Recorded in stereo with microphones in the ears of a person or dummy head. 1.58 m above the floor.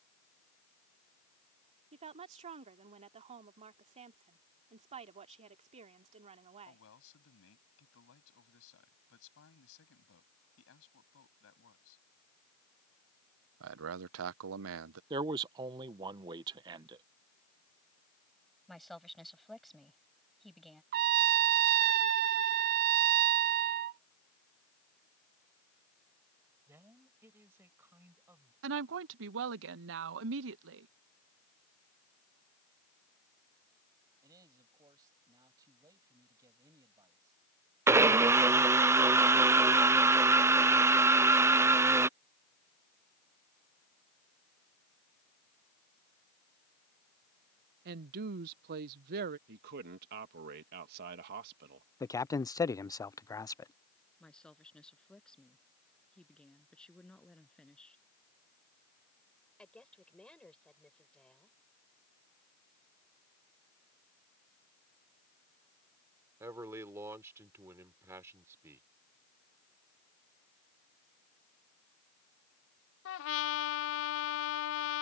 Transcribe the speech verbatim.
He felt much stronger than when at the home of Martha Sampson, in spite of what she had experienced in running away. "Oh, well," said the mate, "get the lights over the side." But spying the second boat, he asked what boat that was. "I'd rather tackle a man that..." There was only one way to end it. "My selfishness afflicts me," he began. Then it is a kind of... "And I'm going to be well again now, immediately." It is, of course, now too late for me to give any advice. And Dewes plays very... He couldn't operate outside a hospital. The captain steadied himself to grasp it. "My selfishness afflicts me," he began, but she would not let him finish. "A guest with Commander," said Missus Dale. Everly launched into an impassioned speech.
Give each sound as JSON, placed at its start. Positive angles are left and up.
{"t": 1.9, "sound": "a woman speaking", "side_deg": -35}
{"t": 6.7, "sound": "a man speaking", "side_deg": 75}
{"t": 13.6, "sound": "a man speaking", "side_deg": -75}
{"t": 15.1, "sound": "a man speaking", "side_deg": -25}
{"t": 18.7, "sound": "a woman speaking", "side_deg": 0}
{"t": 20.9, "sound": "a trumpet", "side_deg": -55}
{"t": 26.7, "sound": "a woman speaking", "side_deg": -15}
{"t": 28.6, "sound": "a woman speaking", "side_deg": -70}
{"t": 34.2, "sound": "a man speaking", "side_deg": -20}
{"t": 37.9, "sound": "a blender", "side_deg": -15}
{"t": 47.9, "sound": "a woman speaking", "side_deg": -55}
{"t": 49.5, "sound": "a man speaking", "side_deg": -55}
{"t": 52.0, "sound": "a man speaking", "side_deg": 20}
{"t": 54.2, "sound": "a woman speaking", "side_deg": 5}
{"t": 59.6, "sound": "a woman speaking", "side_deg": 5}
{"t": 66.4, "sound": "a man speaking", "side_deg": -15}
{"t": 73.0, "sound": "a trumpet", "side_deg": 70}